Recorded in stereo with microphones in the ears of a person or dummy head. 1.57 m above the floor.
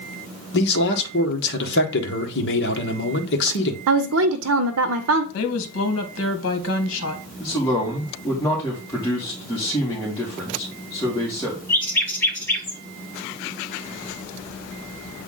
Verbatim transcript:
These last words had affected her, he made out in a moment, exceeding. I was going to tell him about my father. They was blown up there by gunshot. This alone would not have produced the seeming indifference, so they said.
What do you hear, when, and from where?
0.5 s a man speaking: 60° left (ahead or behind), 1.3 m
3.9 s a woman speaking: 80° right, 0.6 m
5.3 s a woman speaking: 75° left (ahead or behind), 1.7 m
7.4 s a man speaking: 15° left (ahead or behind), 2.5 m
11.7 s a bird: 10° left (ahead or behind), 2 m